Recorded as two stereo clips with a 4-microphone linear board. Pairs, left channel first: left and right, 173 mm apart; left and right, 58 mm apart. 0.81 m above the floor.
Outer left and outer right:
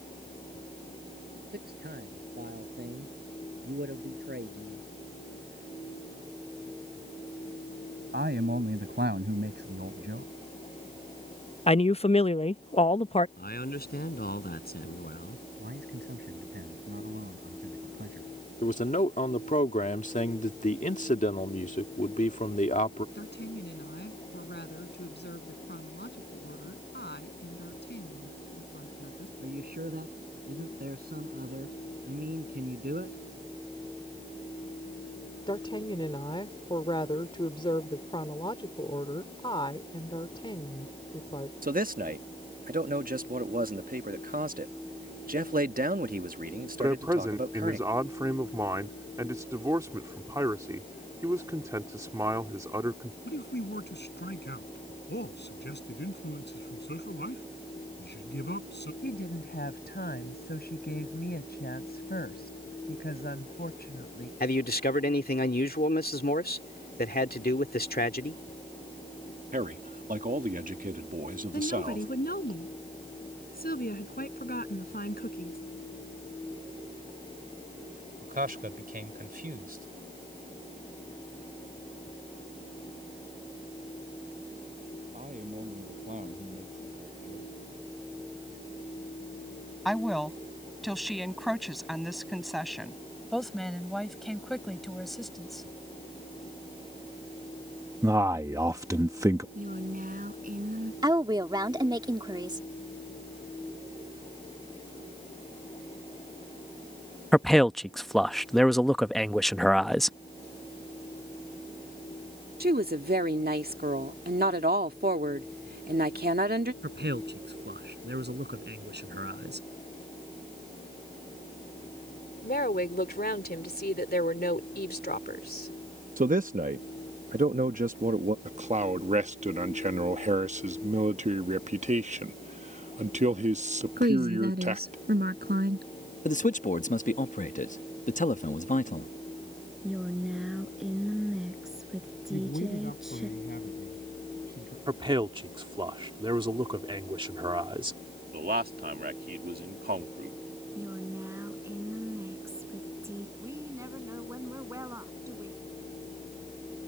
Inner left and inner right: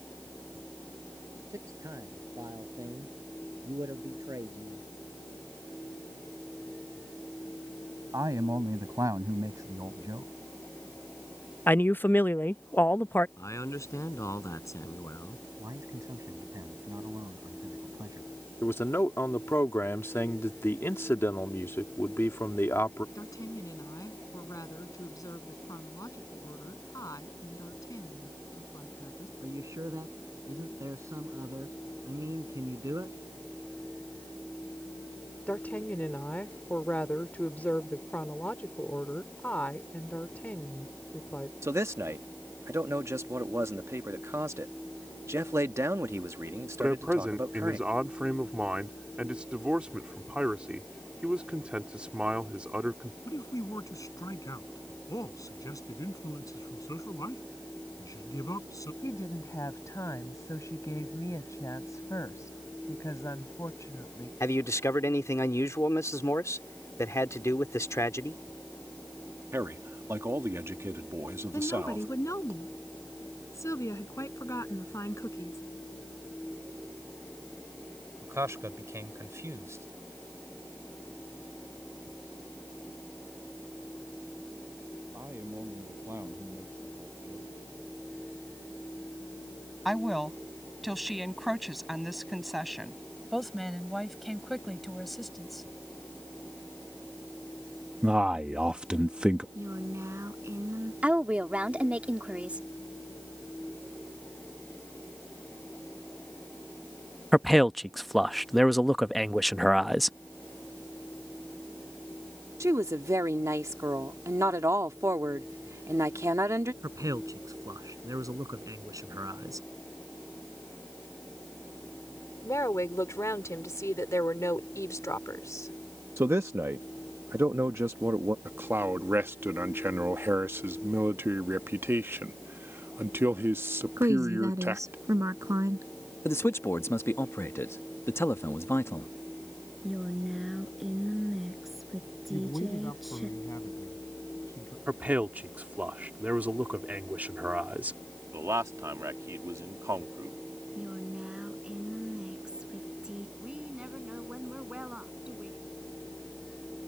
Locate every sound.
1.5 s a man speaking: 70° right (ahead or behind); by 4.8 s 80° right
8.1 s a man speaking: 85° right
11.7 s a man speaking: 35° left (ahead or behind)
13.4 s a man speaking: 60° left (ahead or behind)
15.6 s a man speaking: 80° right
18.6 s a man speaking: 45° left (ahead or behind)
23.1 s a woman speaking: 85° left
29.4 s a man speaking: 65° right (ahead or behind)
35.5 s a woman speaking: 30° left (ahead or behind)
41.6 s a man speaking: 55° right (ahead or behind)
46.8 s a man speaking: 20° right (ahead or behind)
53.2 s a man speaking: 80° left
59.0 s a woman speaking: 65° left (ahead or behind)
64.4 s a man speaking: 60° left (ahead or behind)
69.5 s a man speaking: 50° right (ahead or behind)
71.5 s a woman speaking: 60° left (ahead or behind)
78.2 s a man speaking: 55° right (ahead or behind)
85.1 s a man speaking: 45° right (ahead or behind)
89.8 s a woman speaking: centre (ahead or behind)
93.3 s a woman speaking: centre (ahead or behind)
98.0 s a man speaking: 20° right (ahead or behind)
99.5 s a woman speaking: 55° right (ahead or behind)
101.0 s a woman speaking: 25° right (ahead or behind)
107.3 s a man speaking: centre (ahead or behind)
112.6 s a woman speaking: 65° right (ahead or behind)
116.8 s a man speaking: 80° right
122.4 s a woman speaking: 65° left (ahead or behind)
126.2 s a man speaking: 50° right (ahead or behind)
128.4 s a man speaking: 40° right (ahead or behind)
134.0 s a woman speaking: 65° right (ahead or behind)
136.2 s a man speaking: 45° left (ahead or behind)
139.8 s a woman speaking: centre (ahead or behind)
142.3 s a man speaking: 65° left (ahead or behind)
144.9 s a man speaking: 30° right (ahead or behind)
148.3 s a man speaking: 65° right (ahead or behind)
150.8 s a woman speaking: 15° right (ahead or behind)
153.4 s a woman speaking: 15° right (ahead or behind)